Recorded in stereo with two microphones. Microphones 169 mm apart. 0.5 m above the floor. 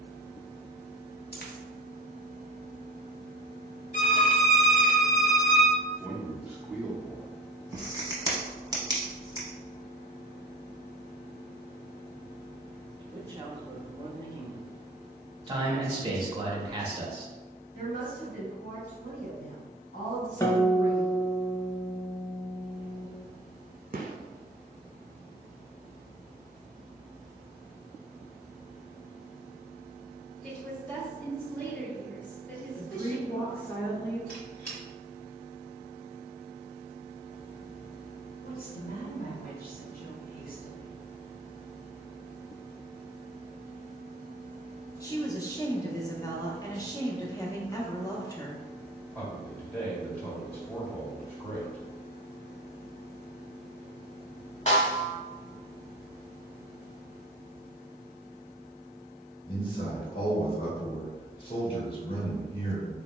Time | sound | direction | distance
1.3 | a dropped coin | 70° left (ahead or behind) | 0.7 m
3.9 | a violin | 50° left (ahead or behind) | 0.5 m
6.0 | a man speaking | 5° right (ahead or behind) | 0.7 m
7.7 | a crack | 25° right (ahead or behind) | 1.0 m
13.0 | a man speaking | 25° right (ahead or behind) | 0.7 m
15.5 | a man speaking | 25° right (ahead or behind) | 0.9 m
17.7 | a woman speaking | 50° left (ahead or behind) | 1.6 m
20.4 | a guitar | 15° left (ahead or behind) | 0.6 m
23.9 | a gunshot | 55° right (ahead or behind) | 0.6 m
30.4 | a woman speaking | 10° left (ahead or behind) | 0.8 m
32.8 | a woman speaking | 15° left (ahead or behind) | 1.0 m
34.3 | a squeak | 5° left (ahead or behind) | 1.4 m
38.4 | a woman speaking | 60° left (ahead or behind) | 1.3 m
45.0 | a woman speaking | 20° left (ahead or behind) | 0.7 m
49.1 | a man speaking | 10° left (ahead or behind) | 1.7 m
54.7 | a snare drum | 40° left (ahead or behind) | 0.6 m
59.5 | a man speaking | 30° left (ahead or behind) | 1.1 m